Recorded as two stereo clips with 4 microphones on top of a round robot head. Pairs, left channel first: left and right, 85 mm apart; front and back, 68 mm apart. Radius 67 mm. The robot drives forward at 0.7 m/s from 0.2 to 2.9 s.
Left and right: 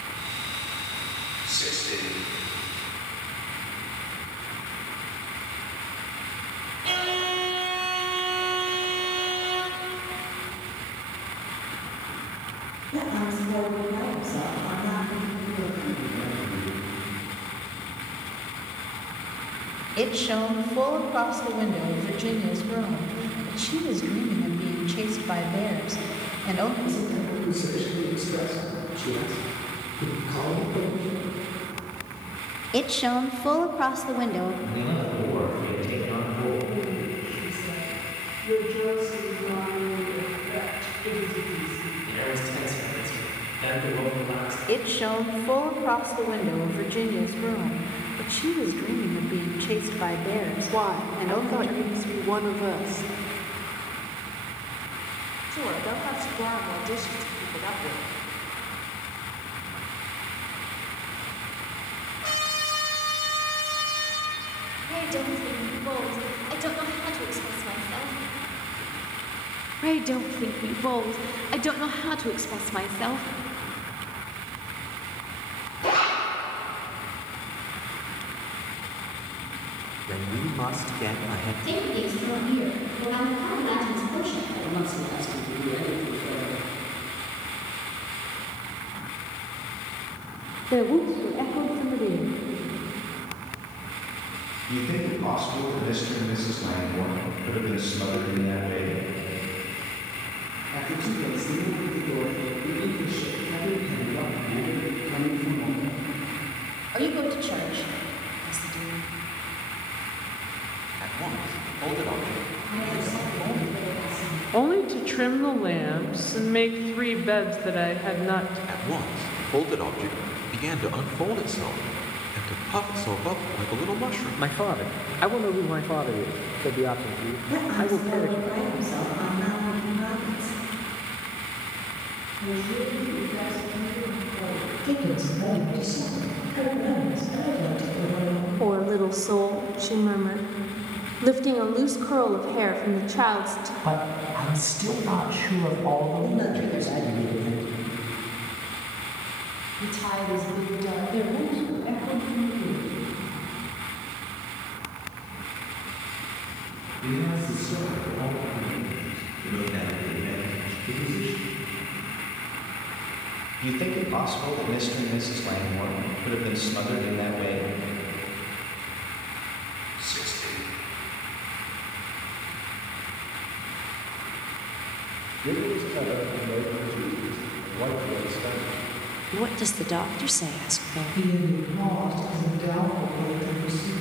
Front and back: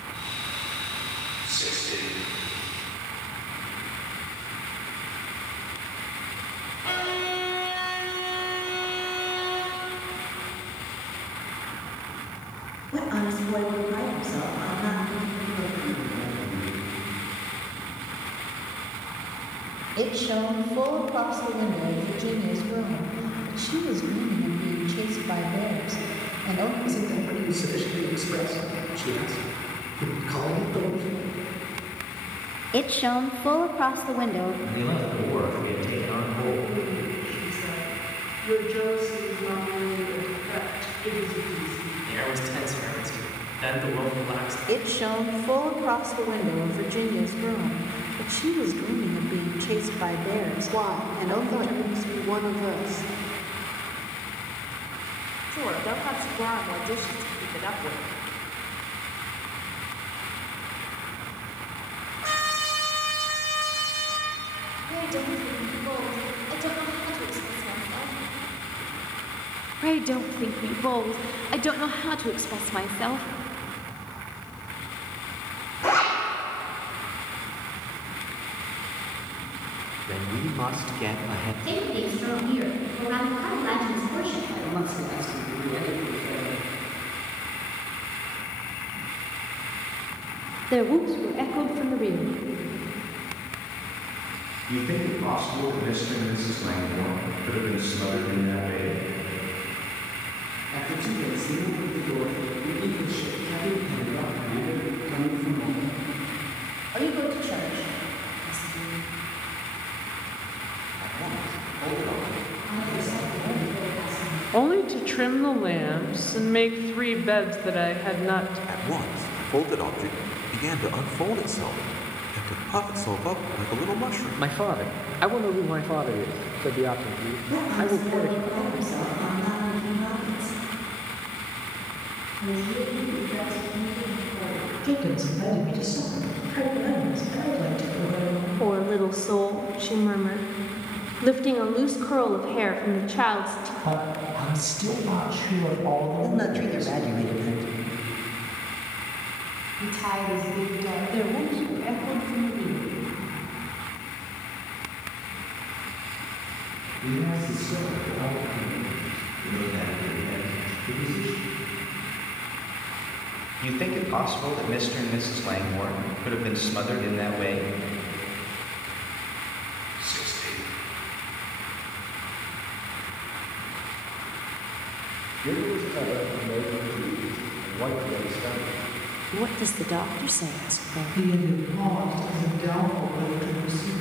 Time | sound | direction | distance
1.4 | a man speaking | 135° left | 3.5 m
6.8 | a violin | 75° right | 3 m
12.9 | a woman speaking | 75° left | 6 m
15.4 | a man speaking | 40° left | 3.5 m
20.0 | a woman speaking | 175° right | 2.5 m
26.8 | a man speaking | 90° left | 5 m
32.7 | a woman speaking | 15° left | 0.8 m
34.6 | a man speaking | 35° left | 3.5 m
36.6 | a woman speaking | 75° left | 5 m
42.1 | a man speaking | 95° left | 3.5 m
44.7 | a woman speaking | 145° left | 1.3 m
50.7 | a woman speaking | 150° right | 1.3 m
55.5 | a woman speaking | 45° left | 1.7 m
62.2 | a trumpet | 125° left | 6.5 m
64.9 | a woman speaking | 175° left | 2.5 m
69.8 | a woman speaking | 35° left | 0.7 m
75.8 | a zipper | 50° left | 6.5 m
80.1 | a man speaking | 125° left | 1.4 m
81.6 | a woman speaking | 110° left | 5.5 m
84.5 | a man speaking | 110° left | 4 m
90.7 | a woman speaking | 85° left | 1.2 m
94.7 | a man speaking | 120° left | 5.5 m
100.7 | a man speaking | 125° left | 5.5 m
106.9 | a woman speaking | 115° right | 2 m
111.0 | a man speaking | 170° right | 3 m
112.7 | a woman speaking | 80° left | 4.5 m
114.5 | a woman speaking | 40° left | 0.9 m
118.7 | a man speaking | 15° left | 1.1 m
124.4 | a man speaking | 135° left | 0.8 m
127.5 | a woman speaking | 165° left | 5.5 m
132.4 | a woman speaking | 50° left | 6.5 m
134.8 | a woman speaking | 75° left | 6.5 m
138.6 | a woman speaking | 70° right | 1.0 m
143.8 | a man speaking | 155° right | 3 m
146.2 | a man speaking | 85° left | 2.5 m
149.8 | a woman speaking | 110° left | 4 m
151.1 | a woman speaking | 75° left | 3 m
157.0 | a man speaking | 155° left | 5.5 m
163.6 | a man speaking | 65° left | 2.5 m
170.0 | a man speaking | 110° left | 4 m
175.4 | a man speaking | 80° right | 2 m
179.3 | a woman speaking | 170° left | 0.9 m
181.2 | a woman speaking | 65° left | 5.5 m